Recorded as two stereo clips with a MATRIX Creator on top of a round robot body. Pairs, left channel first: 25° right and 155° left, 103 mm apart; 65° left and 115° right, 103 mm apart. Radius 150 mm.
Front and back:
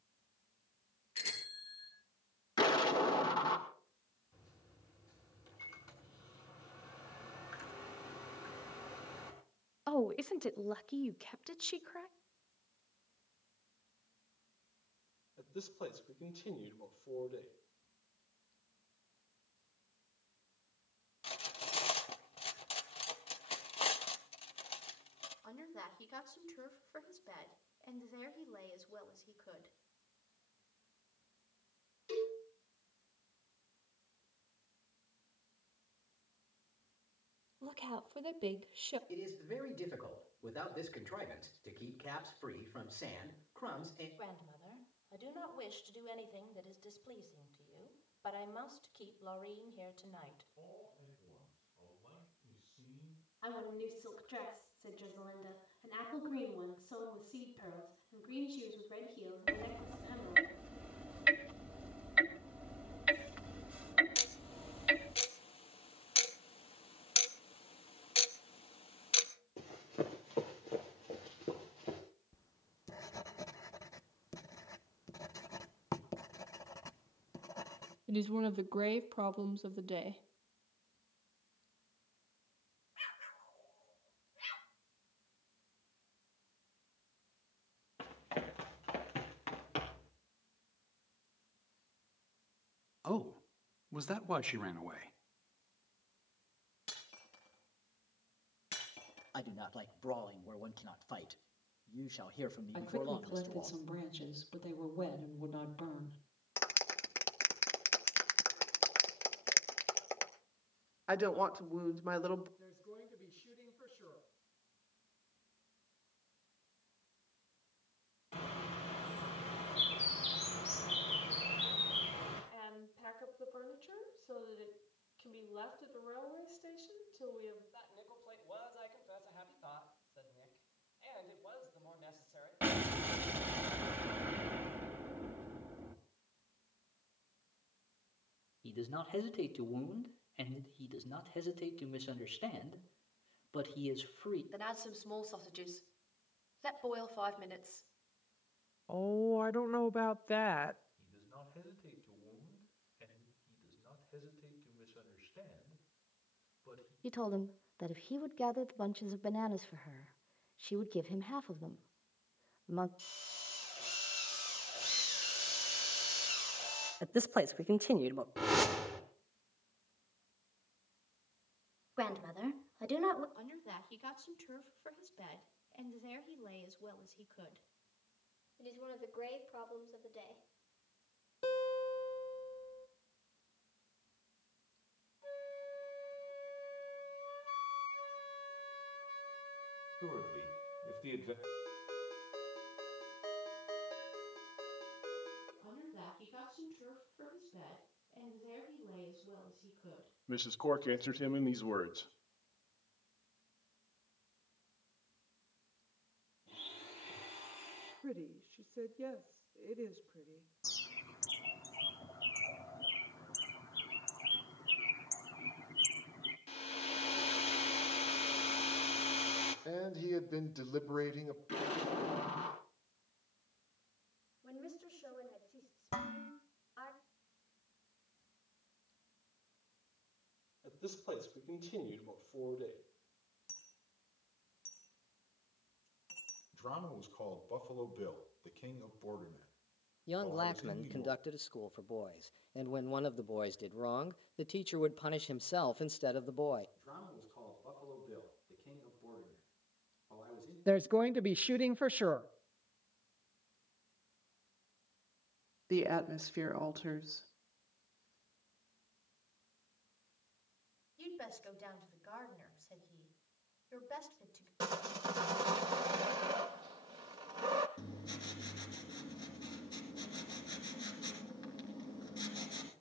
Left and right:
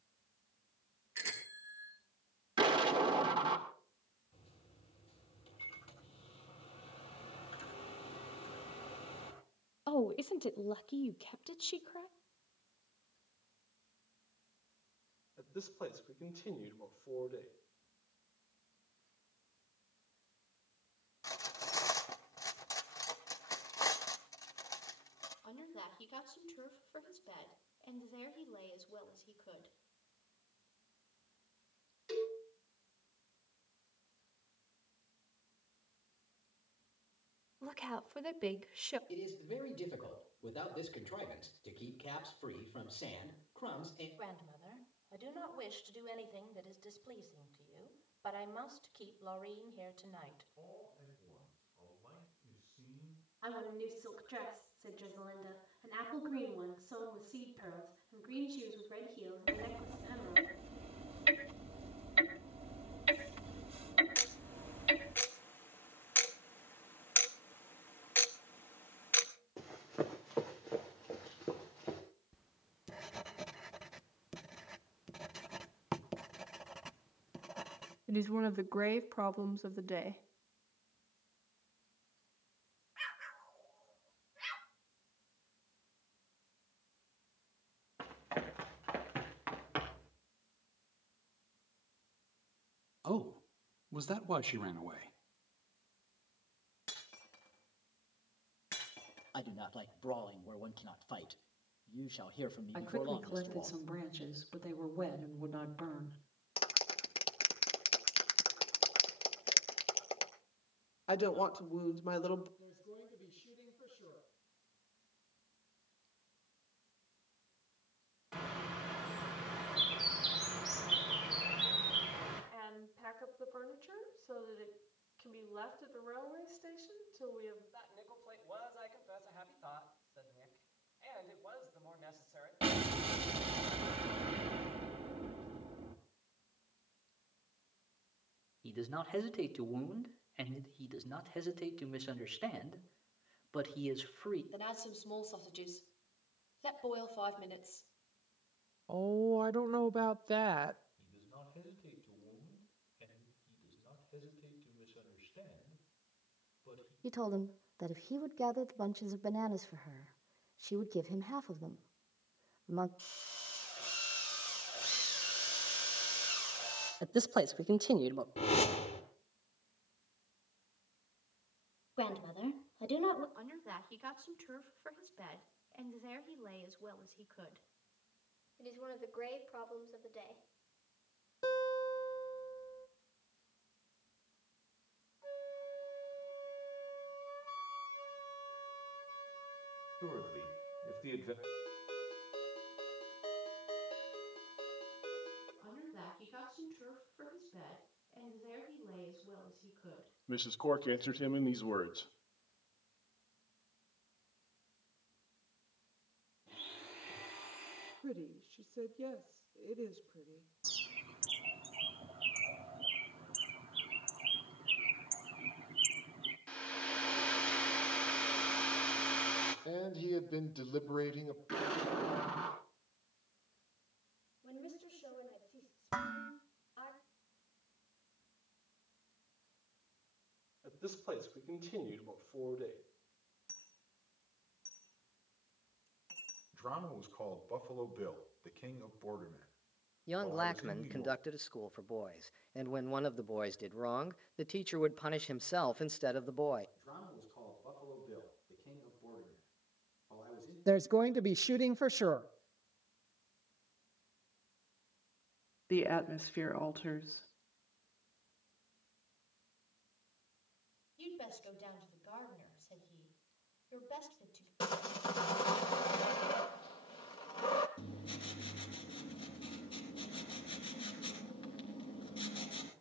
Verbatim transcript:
Oh, isn't it lucky you kept it, she cried. At this place we continued about four days. Under that he got some turf for his bed, and there he lay as well as he could. Look out for the big show. It is very difficult, without this contrivance, to keep caps free from sand, crumbs, and... Grandmother, I do not wish to do anything that is displeasing to you, but I must keep Laureen here tonight. All at once, a light is seen. I want a new silk dress, said Dressalinda, an apple green one sewn with seed pearls, and green shoes with red heels, and a necklace of emeralds. It is one of the grave problems of the day. Oh, was that why she ran away? I do not like brawling where one cannot fight. You shall hear from me I before long, Mister Wall. I quickly collected some branches, but they were wet and would not burn. I don't want to wound my little... There's going to be shooting for sure. And pack up the furniture so that it can be left at the railway station till we have... That nickel plate was, I confess, a happy thought, said Nick. And it was the more necessary... He does not hesitate to wound, and he does not hesitate to misunderstand, but he is free. Then add some small sausages. Let boil five minutes. Oh, I don't know about that. He does not hesitate to wound, and he does not hesitate to misunderstand, but he... He told him that if he would gather the bunches of bananas for her, she would give him half of them. The monk... At this place we continued about... Grandmother, I do not... Under that he got some turf for his bed, and there he lay as well as he could. It is one of the grave problems of the day. Assuredly, if the adventure... Under that he got some turf for his bed, and there he lay as well as he could. Missus Cork answered him in these words. Pretty, she said, yes, it is pretty. And he had been deliberating a... When Mister Sherwin had ceased speaking, I... At this place we continued about four days. Drama was called Buffalo Bill, the King of Bordermen. Young Lackman conducted a school for boys, and when one of the boys did wrong, the teacher would punish himself instead of the boy. Drama was called Buffalo Bill, the King of Bordermen. While I was in... There's going to be shooting for sure. The atmosphere alters. You'd best go down to the gardener, said he. You're best fit to...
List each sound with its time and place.
1.1 s a bicycle bell: 45° right, 4 m
2.6 s an explosion: 70° right, 2 m
4.3 s a microwave: 35° left, 6 m
9.9 s a woman speaking: 60° left, 0.8 m
15.4 s a man speaking: straight ahead, 3.5 m
21.2 s cutlery clinking: 5° left, 1.0 m
25.4 s a woman speaking: 30° left, 4.5 m
32.1 s a cowbell: 25° right, 8.5 m
37.6 s a woman speaking: 165° left, 1.2 m
39.1 s a man speaking: 40° left, 4 m
44.2 s a woman speaking: 60° right, 4 m
50.6 s a man speaking: 45° right, 9 m
53.4 s a woman speaking: 65° right, 4.5 m
59.5 s ticking: 125° right, 1.9 m
64.2 s ticking: 5° right, 1.1 m
69.6 s running footsteps: 25° right, 2.5 m; by 72.0 s 5° right, 3.5 m
72.3 s writing: 30° right, 0.9 m
78.1 s a woman speaking: straight behind, 0.9 m
83.0 s an explosion: 25° right, 1.1 m
88.0 s running footsteps: 50° right, 3.5 m; by 90.1 s 35° right, 3 m
93.0 s a man speaking: 125° right, 1.3 m
96.9 s breaking glass: straight ahead, 6 m
99.3 s a man speaking: 25° left, 1.6 m
102.7 s a woman speaking: 50° right, 4.5 m
106.6 s a clap: 45° left, 0.9 m
111.1 s a woman speaking: 80° left, 1.3 m
112.6 s a woman speaking: 45° left, 9 m
118.3 s a bird: 25° right, 7.5 m
122.5 s a woman speaking: 50° right, 6.5 m
127.7 s a man speaking: 55° right, 6 m
132.6 s an explosion: 130° right, 1.9 m
138.6 s a man speaking: 30° right, 2.5 m
144.5 s a woman speaking: 55° left, 3 m
148.9 s a woman speaking: 90° right, 0.6 m
151.0 s a man speaking: 40° left, 9 m
157.0 s a woman speaking: 90° right, 1.1 m
163.0 s a drill: 5° right, 9 m
167.0 s a man speaking: 140° right, 0.8 m
168.4 s a whoosh: 65° left, 1.7 m
172.0 s a woman speaking: 70° left, 1.9 m
173.3 s a woman speaking: 40° right, 3 m
178.6 s a woman speaking: 15° right, 5 m
181.4 s a guitar: 10° left, 1.8 m
185.2 s a flute: 5° left, 2.5 m
190.0 s a man speaking: 10° left, 3.5 m
191.4 s a ringtone: 35° left, 3.5 m
195.6 s a woman speaking: 20° right, 9 m
200.3 s a man speaking: 25° left, 1.4 m
206.5 s a blender: 35° right, 8.5 m
208.0 s a woman speaking: 130° right, 1.5 m
210.6 s a bird: 80° right, 0.9 m
216.5 s a hair dryer: 10° right, 1.5 m
219.7 s a man speaking: 30° left, 2.5 m
221.5 s an explosion: 15° right, 6.5 m
224.4 s a woman speaking: 30° left, 9.5 m
225.9 s dishes clattering: 30° right, 2 m
230.6 s a man speaking: 45° right, 5.5 m
233.5 s a dropped coin: 45° right, 4 m
236.5 s a man speaking: 35° right, 3.5 m
240.1 s a man speaking: 10° right, 0.6 m
246.8 s a man speaking: 10° left, 7.5 m
250.7 s a woman speaking: 135° right, 0.5 m
255.7 s a woman speaking: 125° left, 1.1 m
261.0 s a woman speaking: 45° left, 6 m
264.6 s sawing: 105° left, 0.6 m
267.8 s writing: 25° left, 3 m